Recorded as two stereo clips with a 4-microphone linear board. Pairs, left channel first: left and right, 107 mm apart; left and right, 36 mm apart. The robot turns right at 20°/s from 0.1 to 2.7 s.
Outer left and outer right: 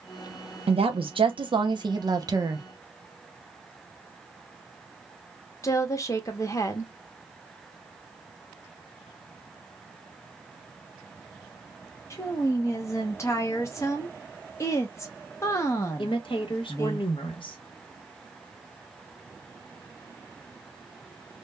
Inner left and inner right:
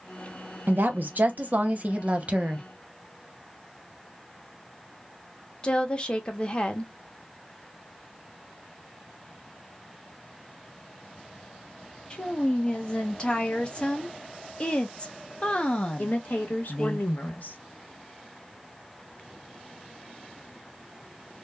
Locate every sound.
0.7 s a woman speaking: 70° right, 0.6 m; by 2.6 s 30° right, 0.6 m
5.6 s a woman speaking: 30° left (ahead or behind), 0.6 m
12.1 s a woman speaking: 25° left (ahead or behind), 0.5 m
16.0 s a woman speaking: 50° left (ahead or behind), 0.8 m